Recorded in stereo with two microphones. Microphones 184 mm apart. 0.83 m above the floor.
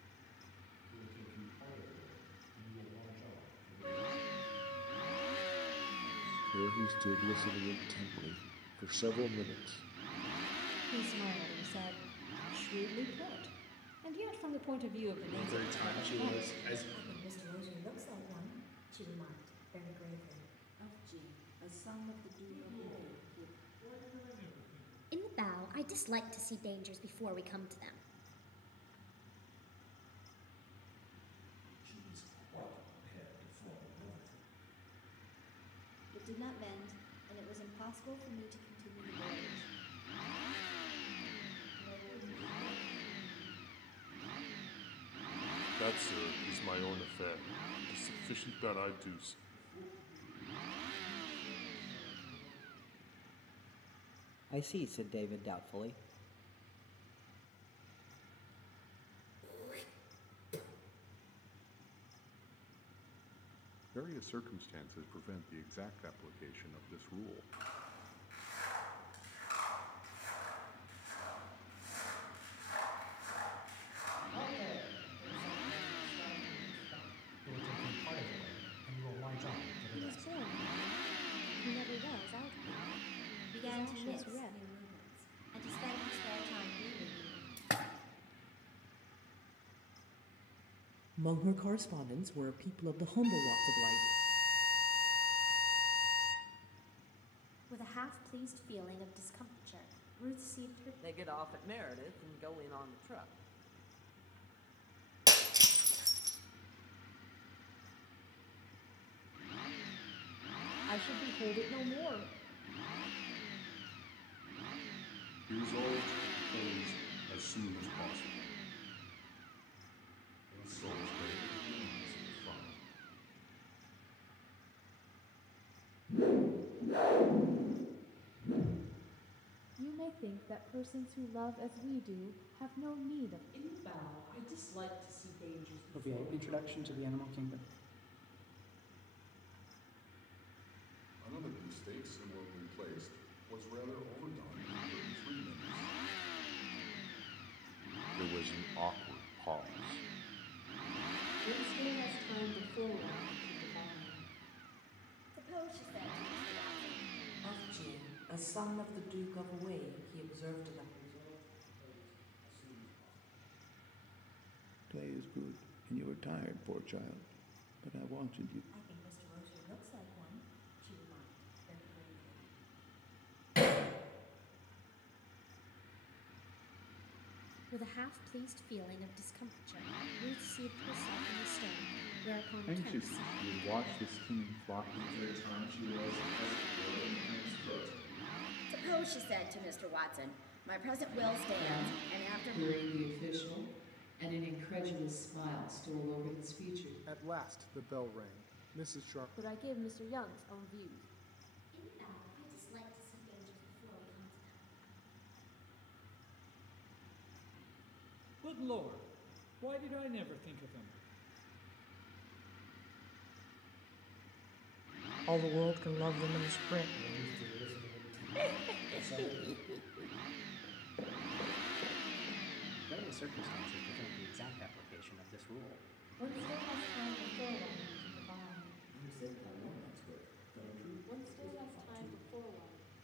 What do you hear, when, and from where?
0.9 s a man speaking: 60° left (ahead or behind), 6 m
3.8 s a flute: 30° right (ahead or behind), 0.8 m
6.5 s a man speaking: 25° right (ahead or behind), 0.6 m
10.9 s a woman speaking: 35° right (ahead or behind), 1.3 m
15.3 s a man speaking: 75° left (ahead or behind), 1.8 m
16.9 s a woman speaking: 20° right (ahead or behind), 3 m
20.8 s a woman speaking: 65° right (ahead or behind), 1.8 m
22.5 s a man speaking: 50° left (ahead or behind), 8.5 m
25.1 s a woman speaking: 55° right (ahead or behind), 0.8 m
31.8 s a man speaking: 80° left, 5.5 m
36.1 s a woman speaking: 35° left (ahead or behind), 1.7 m
41.8 s a woman speaking: 75° left (ahead or behind), 4 m
45.8 s a man speaking: 30° left (ahead or behind), 0.6 m
49.5 s a man speaking: 85° left, 6 m
54.5 s a man speaking: 30° left (ahead or behind), 0.5 m
59.4 s throat clearing: 70° left (ahead or behind), 1.6 m
63.9 s a man speaking: 10° left (ahead or behind), 0.5 m
67.5 s a zipper: 80° left, 6.5 m
74.3 s a man speaking: 25° left (ahead or behind), 5 m
77.5 s a man speaking: 20° left (ahead or behind), 2.5 m
79.9 s a woman speaking: 45° left (ahead or behind), 0.6 m
83.5 s a woman speaking: 5° right (ahead or behind), 1.6 m
87.6 s a splash: 75° left (ahead or behind), 1.3 m
91.2 s a woman speaking: 50° right (ahead or behind), 0.5 m
93.2 s a violin: 60° right (ahead or behind), 1.2 m
97.7 s a woman speaking: 15° left (ahead or behind), 1.4 m
101.0 s a woman speaking: 10° right (ahead or behind), 0.8 m
105.3 s breaking glass: 20° right (ahead or behind), 1.1 m
110.9 s a woman speaking: 25° left (ahead or behind), 0.8 m
115.5 s a man speaking: 55° left (ahead or behind), 1.5 m
120.5 s a man speaking: 45° left (ahead or behind), 3.5 m
126.1 s a whoosh: 70° left (ahead or behind), 2.5 m
129.8 s a woman speaking: 25° right (ahead or behind), 0.7 m
133.5 s a woman speaking: 35° left (ahead or behind), 3.5 m
135.9 s a man speaking: 25° right (ahead or behind), 1.4 m
141.2 s a man speaking: 25° right (ahead or behind), 2.5 m
148.2 s a man speaking: 25° right (ahead or behind), 0.6 m
151.4 s a woman speaking: 75° left (ahead or behind), 1.9 m
155.3 s a woman speaking: 40° right (ahead or behind), 1.7 m
157.4 s a woman speaking: 10° right (ahead or behind), 4 m
160.9 s a man speaking: 75° left (ahead or behind), 7 m
164.9 s a man speaking: 45° right (ahead or behind), 0.6 m
168.7 s a woman speaking: 10° right (ahead or behind), 4.5 m
173.6 s hammering: 55° left (ahead or behind), 3.5 m
177.7 s a woman speaking: 55° left (ahead or behind), 0.7 m
182.7 s a man speaking: 10° left (ahead or behind), 0.7 m
184.9 s a man speaking: 70° left (ahead or behind), 6.5 m
188.7 s a woman speaking: 70° right (ahead or behind), 1.0 m
191.6 s a woman speaking: 60° left (ahead or behind), 6.5 m
197.1 s a man speaking: 20° right (ahead or behind), 0.5 m
199.4 s a woman speaking: 20° left (ahead or behind), 0.8 m
201.7 s a woman speaking: 85° left, 6 m
208.4 s a man speaking: 40° right (ahead or behind), 1.2 m
215.3 s a woman speaking: 15° right (ahead or behind), 0.7 m
216.9 s a man speaking: 10° right (ahead or behind), 4 m
218.3 s laughter: 5° right (ahead or behind), 0.8 m
220.6 s knocking: 70° left (ahead or behind), 3 m
222.9 s a man speaking: centre (ahead or behind), 1.4 m
226.2 s a woman speaking: 15° right (ahead or behind), 5 m
228.9 s a man speaking: 50° left (ahead or behind), 7.5 m
231.1 s a woman speaking: 30° left (ahead or behind), 2.5 m